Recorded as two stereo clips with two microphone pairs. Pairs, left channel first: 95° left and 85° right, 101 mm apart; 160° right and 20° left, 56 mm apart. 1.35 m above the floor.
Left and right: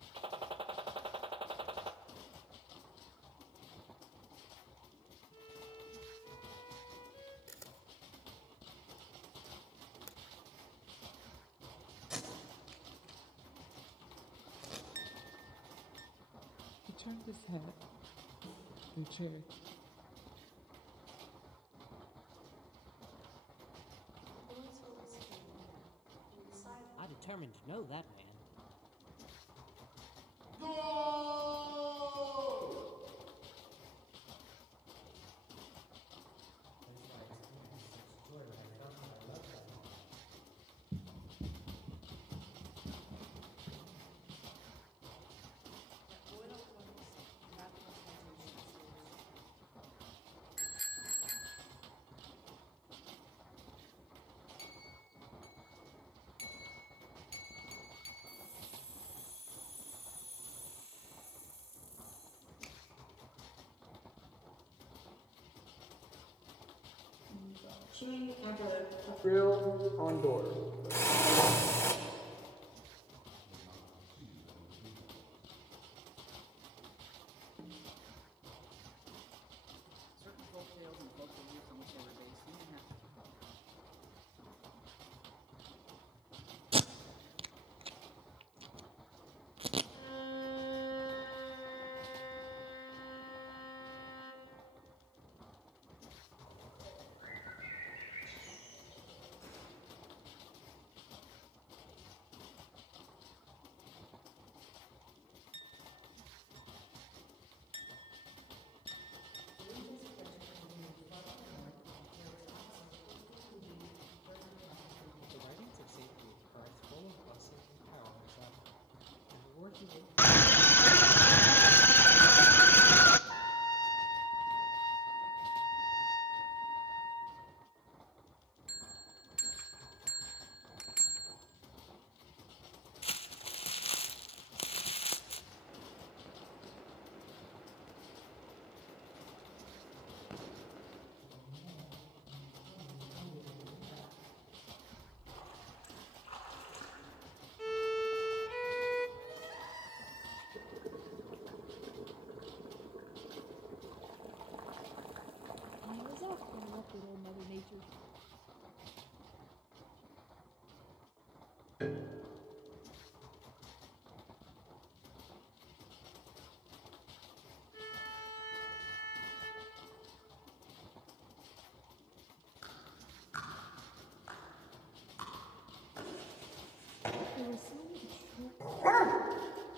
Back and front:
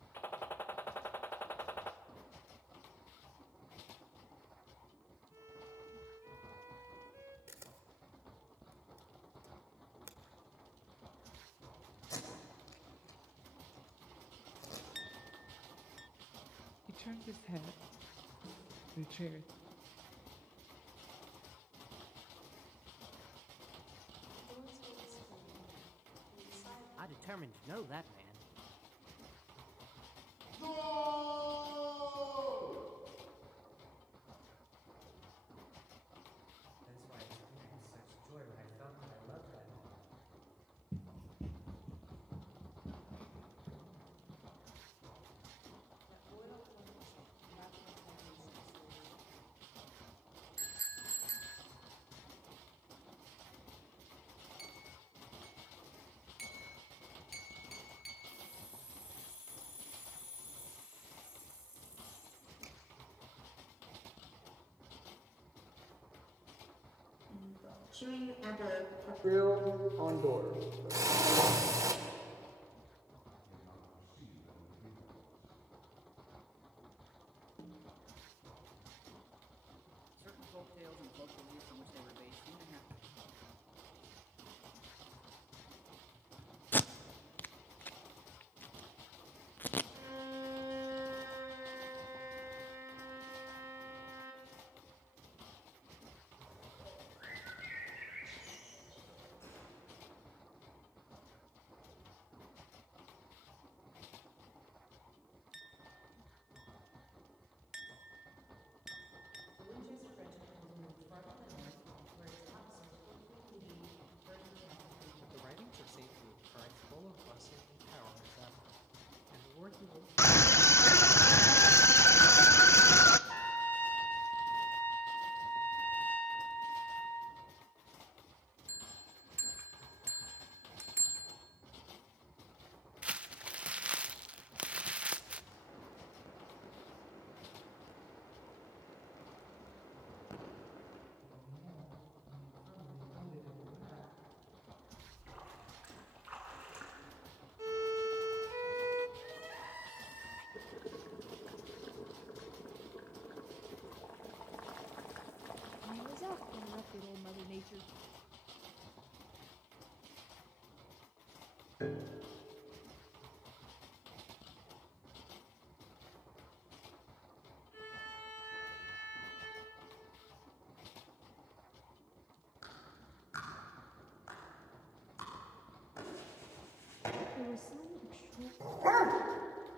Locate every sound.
0.1 s a gunshot: 115° right, 0.8 m
5.3 s a violin: 55° left, 1.4 m
7.5 s a camera shutter: 45° left, 1.4 m
12.1 s tape being pulled: 170° right, 3.5 m
14.9 s a clink: 60° right, 0.5 m
16.9 s a woman speaking: 135° left, 0.9 m
18.4 s a snare drum: 95° left, 7 m
24.4 s a woman speaking: 140° right, 5 m
27.0 s a man speaking: 80° left, 0.5 m
30.6 s a shout: 155° right, 8.5 m
36.9 s a man speaking: 105° left, 7.5 m
40.9 s running footsteps: 60° right, 1.4 m; by 44.5 s 100° right, 3.5 m
46.1 s a woman speaking: 170° right, 4.5 m
50.6 s a bicycle bell: 175° right, 2 m
54.6 s a clink: 70° right, 4 m
58.3 s keys jangling: 90° left, 8.5 m
62.6 s a finger snap: 10° left, 3 m
67.3 s chewing: 110° left, 3 m
69.2 s a drill: 30° left, 2.5 m
73.5 s a man speaking: 140° right, 7.5 m
77.6 s a snare drum: 155° right, 1.6 m
80.2 s a man speaking: 35° right, 1.8 m
82.9 s a drawer: 35° right, 2.5 m
86.7 s tape being pulled: 105° right, 0.5 m
89.9 s a violin: 55° left, 3 m
96.5 s a bird: 105° left, 5 m
99.4 s a gunshot: 160° left, 7.5 m
105.5 s a clink: 60° right, 1.8 m
109.6 s a woman speaking: 95° left, 6 m
115.2 s a man speaking: 110° left, 2 m
120.2 s a scream: 165° left, 0.5 m
123.3 s a trumpet: 145° left, 1.3 m
128.7 s a bell: 5° right, 1.1 m
133.0 s crumpling: 90° left, 0.6 m
135.5 s a pop: 170° right, 7.5 m
141.2 s a woman speaking: 80° left, 8 m
144.9 s a splash: 90° left, 6.5 m
147.6 s a violin: 5° left, 0.9 m
149.2 s crying: 35° right, 4.5 m
150.5 s boiling: 115° right, 1.3 m
155.8 s a woman speaking: 60° right, 0.7 m
161.8 s a piano: 175° right, 3 m
167.7 s a violin: 150° left, 7 m
172.6 s a clap: 160° left, 9 m
177.2 s a woman speaking: 125° left, 1.4 m
178.6 s a dog barking: 30° left, 2.5 m